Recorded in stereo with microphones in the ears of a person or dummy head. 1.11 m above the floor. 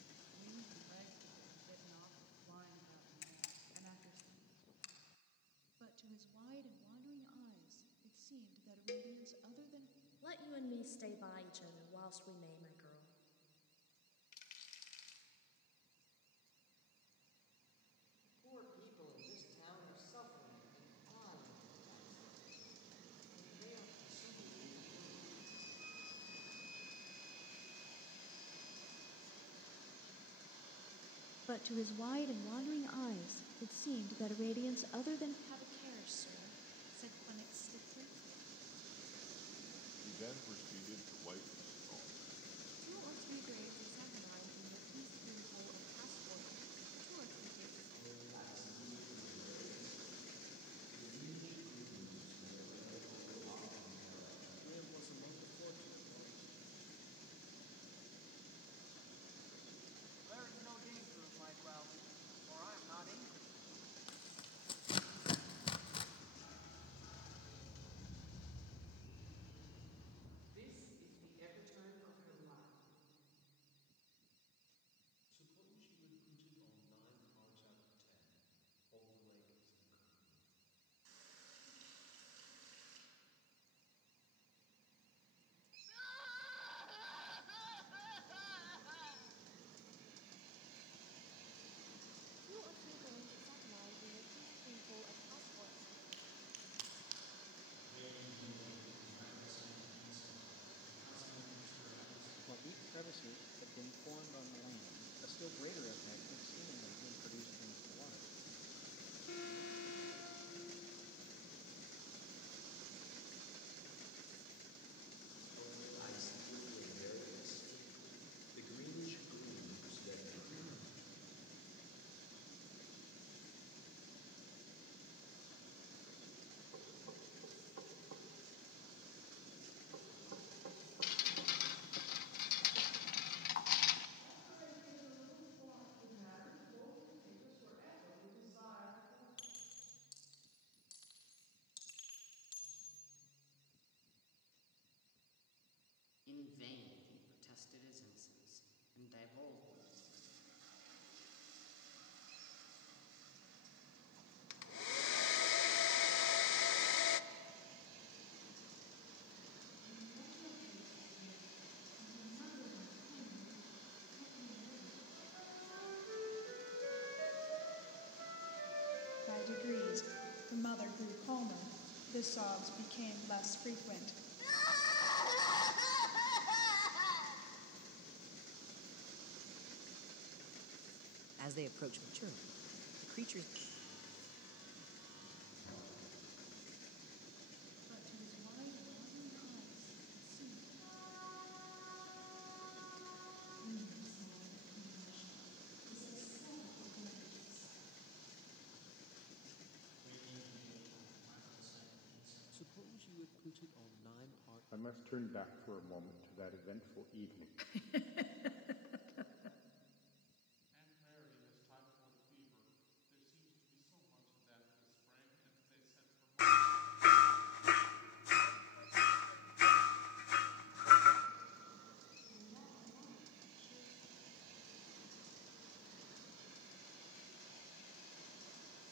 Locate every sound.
0.3 s a woman speaking: 70° right (ahead or behind), 1.3 m
3.2 s a camera shutter: 55° left (ahead or behind), 1.5 m
5.8 s a woman speaking: 60° right (ahead or behind), 1.4 m
8.9 s a cowbell: 55° left (ahead or behind), 1.5 m
10.2 s a woman speaking: 55° left (ahead or behind), 1.4 m
14.3 s a rattle: 50° left (ahead or behind), 2.5 m
18.2 s a man speaking: 30° left (ahead or behind), 4 m
24.0 s a man speaking: 85° right, 4.5 m
25.4 s a flute: 75° left (ahead or behind), 3.5 m
31.5 s a woman speaking: 15° left (ahead or behind), 0.5 m
35.5 s a woman speaking: 45° right (ahead or behind), 1.2 m
40.0 s a man speaking: centre (ahead or behind), 0.7 m
42.8 s a woman speaking: 75° right (ahead or behind), 1.5 m
47.9 s a man speaking: 55° right (ahead or behind), 8 m
54.6 s a man speaking: 70° left (ahead or behind), 2 m
60.2 s a woman speaking: 15° right (ahead or behind), 2 m
64.1 s tearing paper: 30° left (ahead or behind), 0.7 m
66.3 s a dog barking: 25° left (ahead or behind), 4.5 m
70.5 s a woman speaking: 85° right, 3.5 m
75.3 s a man speaking: 40° left (ahead or behind), 4.5 m
81.0 s a running tap: 90° right, 6 m
85.9 s crying: centre (ahead or behind), 1.0 m
92.4 s a woman speaking: 25° right (ahead or behind), 1.4 m
96.1 s a crack: 45° right (ahead or behind), 3 m
97.8 s a man speaking: 85° right, 7 m
102.5 s a man speaking: 30° left (ahead or behind), 1.1 m
109.3 s an alarm: 60° left (ahead or behind), 5 m
115.6 s a man speaking: 70° left (ahead or behind), 3 m
120.3 s throat clearing: 5° left (ahead or behind), 4 m
126.7 s knocking: 85° right, 1.6 m
131.0 s dripping: 55° left (ahead or behind), 0.7 m
134.2 s a woman speaking: 55° right (ahead or behind), 6.5 m
139.4 s a clink: 25° left (ahead or behind), 2 m
146.3 s a man speaking: 70° left (ahead or behind), 2.5 m
149.7 s a toilet flushing: 75° right (ahead or behind), 3 m
154.5 s a hair dryer: 65° left (ahead or behind), 0.7 m
159.8 s a woman speaking: 5° left (ahead or behind), 9 m
165.1 s a flute: 80° right, 7 m
169.3 s a woman speaking: 40° left (ahead or behind), 1.4 m
174.4 s crying: 25° left (ahead or behind), 0.8 m
181.4 s a man speaking: 50° right (ahead or behind), 0.5 m
183.6 s a buzzer: 5° right (ahead or behind), 6.5 m
185.6 s knocking: 60° left (ahead or behind), 6 m
187.9 s a woman speaking: 75° right (ahead or behind), 2.5 m
190.8 s a trumpet: 5° left (ahead or behind), 9 m
193.6 s a woman speaking: 30° left (ahead or behind), 8 m
199.9 s a man speaking: 70° right (ahead or behind), 6 m
202.5 s a man speaking: 25° left (ahead or behind), 0.6 m
204.7 s a man speaking: 30° left (ahead or behind), 0.9 m
207.6 s a giggle: 55° left (ahead or behind), 0.8 m
210.7 s a man speaking: 5° right (ahead or behind), 6 m
216.4 s hammering: 60° left (ahead or behind), 0.5 m
222.2 s a woman speaking: 10° left (ahead or behind), 8 m